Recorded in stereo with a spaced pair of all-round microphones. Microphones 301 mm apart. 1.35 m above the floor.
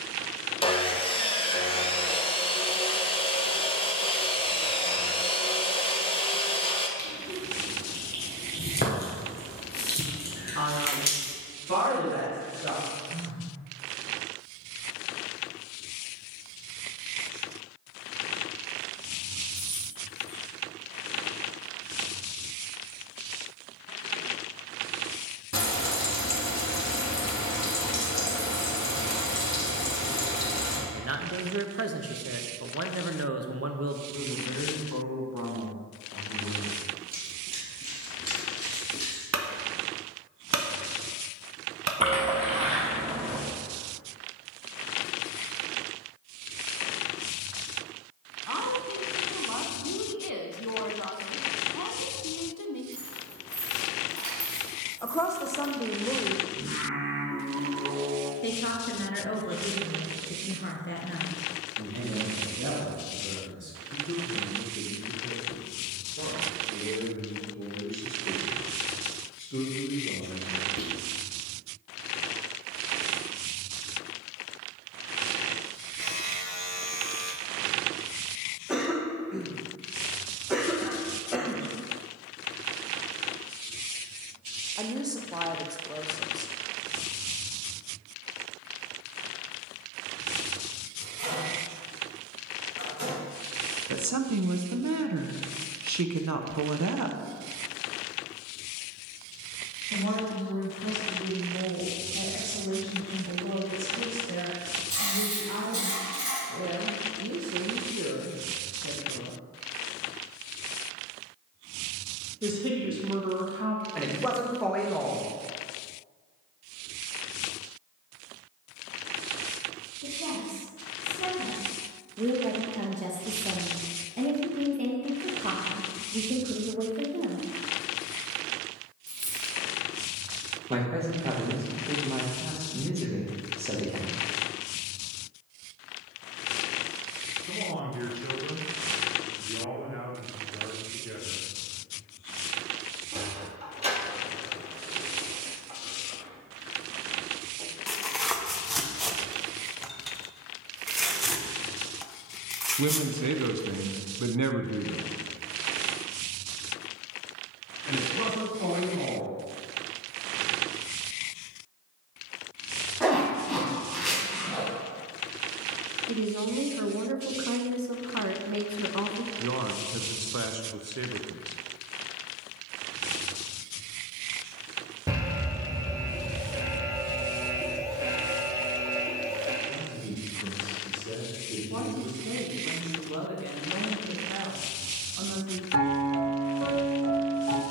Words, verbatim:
Part of that stuff. Not in danger at present, she said, but one never knows when one will be a very total problem. Across the sunbeam moon. They talked the matter over evenly to Kinghart that night. A new supply of explosives. But something was the matter. She could not pull it out. The markings were implicitly mold. That exhalation from below that sticks there moved out of it. Well, you seem cured, said Philip. This hideous murderer, how? And it wasn't going home. Yes, we'll let it come just the same. And if he brings anything to Papa, we can put it away for him. My present happiness is my past misery, said the king. Come on, dear children. We all went out into the garden together. Women say those things, but never do them. And it wasn't going home. It is only her wonderful kindness of heart makes her awful. The arm has been splashed with sabretooth. What is his name when you love again? No one can tell. Unless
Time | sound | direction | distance
0.6 | sawing | 20° left (ahead or behind) | 0.6 m
7.0 | crushing | 30° left (ahead or behind) | 1.2 m
10.6 | a man speaking | 50° right (ahead or behind) | 3 m
13.1 | a phone buzzing | 85° right | 2.5 m
19.5 | keys jangling | 80° right | 1.9 m
25.5 | frying | 60° left (ahead or behind) | 1.3 m
30.9 | a man speaking | 55° right (ahead or behind) | 0.6 m
34.1 | a man speaking | 75° left (ahead or behind) | 1.1 m
37.1 | running footsteps | 30° right (ahead or behind) | 2 m
39.3 | a clunk | 60° right (ahead or behind) | 0.6 m
42.0 | a splash | 20° right (ahead or behind) | 1.2 m
48.5 | a woman speaking | 80° left | 0.8 m
52.9 | keys jangling | 70° right (ahead or behind) | 2 m
55.0 | a woman speaking | 10° left (ahead or behind) | 0.8 m
56.6 | singing | 40° right (ahead or behind) | 0.9 m
58.4 | a woman speaking | 35° left (ahead or behind) | 1.0 m
61.8 | a man speaking | 80° right | 2.0 m
63.9 | a man speaking | 40° left (ahead or behind) | 1.5 m
70.8 | whispering | 55° left (ahead or behind) | 0.6 m
76.0 | a buzzer | 65° left (ahead or behind) | 1.2 m
78.7 | a cough | centre (ahead or behind) | 1.2 m
84.8 | a woman speaking | 15° right (ahead or behind) | 0.7 m
91.0 | a microwave | 70° right (ahead or behind) | 3 m
93.9 | a woman speaking | 65° right (ahead or behind) | 0.6 m
99.9 | a woman speaking | 80° right | 3 m
104.9 | writing | 50° right (ahead or behind) | 1.6 m
106.5 | a woman speaking | 65° right (ahead or behind) | 0.8 m
112.4 | a woman speaking | 15° right (ahead or behind) | 1.2 m
114.0 | a man speaking | 5° left (ahead or behind) | 1.3 m
120.0 | a woman speaking | 70° right (ahead or behind) | 1.5 m
122.2 | a woman speaking | 25° right (ahead or behind) | 1.3 m
129.1 | a dropped coin | 35° right (ahead or behind) | 1.6 m
130.7 | a man speaking | 20° right (ahead or behind) | 1.4 m
137.5 | a man speaking | 40° right (ahead or behind) | 1.2 m
143.1 | a sliding door | 20° right (ahead or behind) | 0.9 m
147.9 | tearing paper | centre (ahead or behind) | 0.6 m
152.8 | a man speaking | 70° right (ahead or behind) | 0.6 m
157.9 | a man speaking | 75° right (ahead or behind) | 3 m
163.0 | a zipper | centre (ahead or behind) | 2.5 m
166.1 | a woman speaking | 65° right (ahead or behind) | 0.7 m
169.4 | a man speaking | 55° right (ahead or behind) | 0.6 m
175.1 | an alarm | 10° right (ahead or behind) | 0.8 m
179.7 | a man speaking | 80° right | 2.5 m
181.7 | a woman speaking | 75° right (ahead or behind) | 1.2 m
185.7 | a piano | 50° right (ahead or behind) | 0.8 m